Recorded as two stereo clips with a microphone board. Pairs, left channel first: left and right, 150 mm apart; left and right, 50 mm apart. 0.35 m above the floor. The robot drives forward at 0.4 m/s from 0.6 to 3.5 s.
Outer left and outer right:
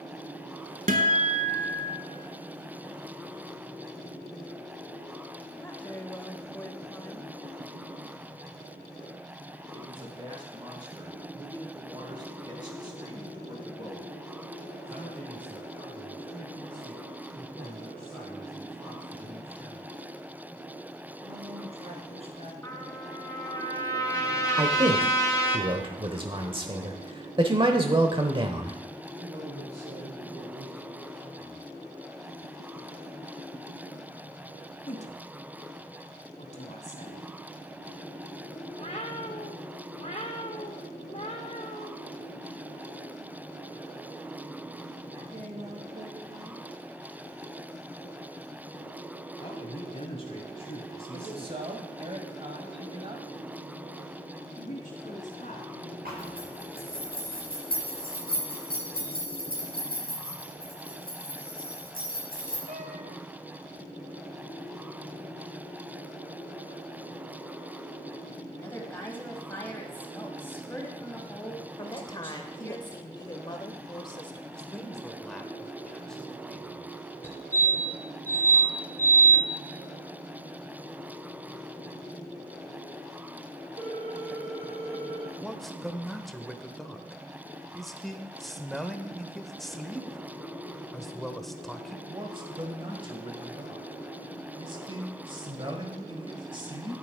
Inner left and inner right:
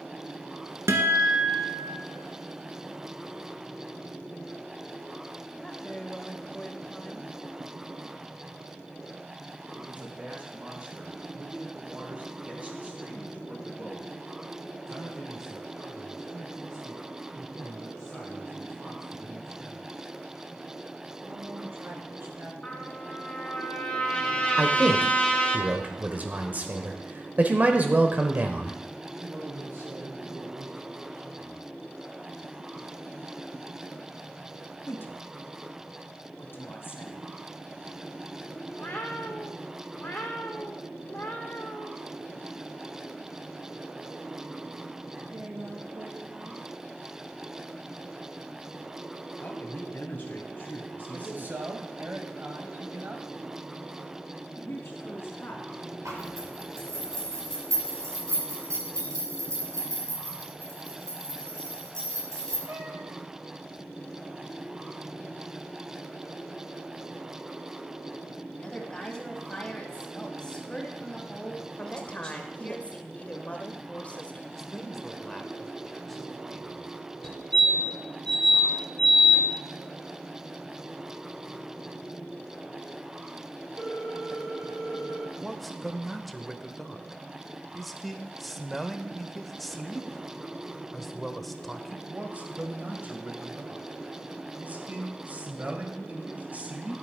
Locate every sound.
0.9 s a guitar: 65° right (ahead or behind), 1.4 m; by 2.0 s 50° right (ahead or behind), 1.7 m
5.6 s a woman speaking: 15° left (ahead or behind), 1.1 m
9.7 s a man speaking: 30° right (ahead or behind), 3 m
14.8 s a man speaking: 15° right (ahead or behind), 4.5 m
21.2 s a woman speaking: 45° right (ahead or behind), 4 m
22.6 s a trumpet: 20° left (ahead or behind), 2.5 m
24.6 s a man speaking: 35° right (ahead or behind), 1.0 m
29.1 s a man speaking: 40° right (ahead or behind), 7 m
34.9 s a woman speaking: 50° left (ahead or behind), 1.8 m
38.8 s a cat meowing: 40° left (ahead or behind), 1.9 m
45.1 s a woman speaking: 45° right (ahead or behind), 5.5 m
49.4 s a man speaking: 40° left (ahead or behind), 2 m
51.1 s a man speaking: 40° right (ahead or behind), 2 m
54.6 s a woman speaking: 60° left (ahead or behind), 4 m
56.0 s a zipper: 80° right, 5 m
62.7 s a cat meowing: 60° right (ahead or behind), 1.1 m
68.5 s a woman speaking: 15° left (ahead or behind), 2 m
71.8 s a woman speaking: 30° left (ahead or behind), 1.2 m
74.5 s a man speaking: 5° left (ahead or behind), 1.4 m
77.2 s a fire alarm: 15° left (ahead or behind), 2.5 m
83.8 s a ringtone: 35° right (ahead or behind), 3.5 m
85.4 s a man speaking: centre (ahead or behind), 0.8 m
92.1 s a man speaking: 35° right (ahead or behind), 1.8 m